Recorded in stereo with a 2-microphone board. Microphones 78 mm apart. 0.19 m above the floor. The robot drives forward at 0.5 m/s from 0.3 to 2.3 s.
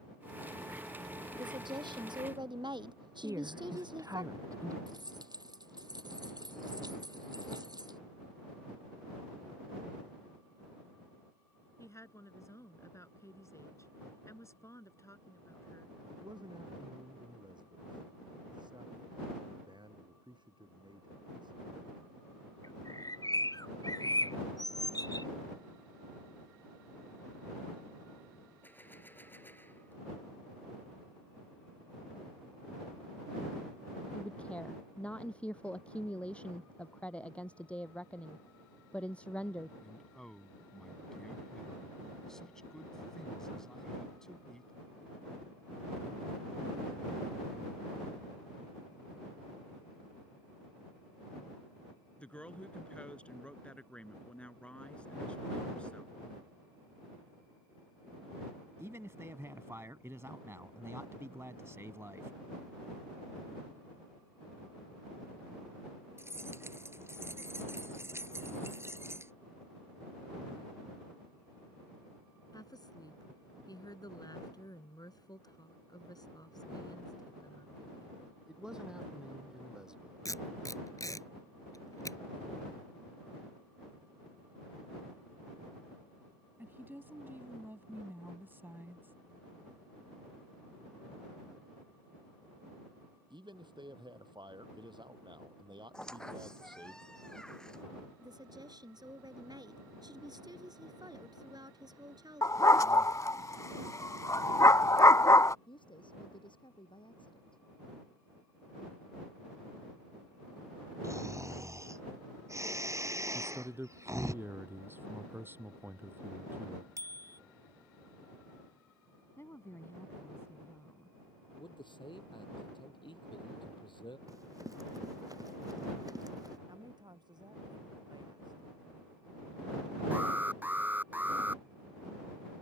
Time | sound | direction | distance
1.4 | a woman speaking | 75° right (ahead or behind) | ?
3.2 | a woman speaking | 45° right (ahead or behind) | ?
4.9 | keys jangling | 55° right (ahead or behind) | ?
11.8 | a woman speaking | 40° left (ahead or behind) | ?
16.1 | a man speaking | 65° right (ahead or behind) | ?
22.6 | a bird | 50° left (ahead or behind) | ?
28.6 | a gunshot | 25° left (ahead or behind) | ?
34.1 | a woman speaking | 15° left (ahead or behind) | ?
39.8 | a man speaking | 5° left (ahead or behind) | ?
52.2 | a woman speaking | 15° left (ahead or behind) | ?
58.8 | a man speaking | 35° right (ahead or behind) | ?
66.2 | keys jangling | 35° right (ahead or behind) | ?
72.5 | a woman speaking | 55° left (ahead or behind) | ?
78.5 | a man speaking | 10° right (ahead or behind) | ?
80.2 | tape being pulled | 45° left (ahead or behind) | ?
86.6 | a woman speaking | 25° right (ahead or behind) | ?
93.3 | a man speaking | 70° right (ahead or behind) | ?
95.9 | a squeak | 10° left (ahead or behind) | ?
98.2 | a woman speaking | 60° right (ahead or behind) | ?
102.4 | a dog barking | 45° left (ahead or behind) | ?
105.7 | a woman speaking | 80° left | ?
111.0 | snoring | 40° right (ahead or behind) | ?
113.3 | a man speaking | 25° right (ahead or behind) | ?
117.0 | a bicycle bell | 40° right (ahead or behind) | ?
119.4 | a woman speaking | 35° left (ahead or behind) | ?
121.6 | a man speaking | 80° left | ?
124.3 | running footsteps | 45° right (ahead or behind) | ?
126.7 | a woman speaking | 60° right (ahead or behind) | ?
130.1 | an alarm | 20° right (ahead or behind) | ?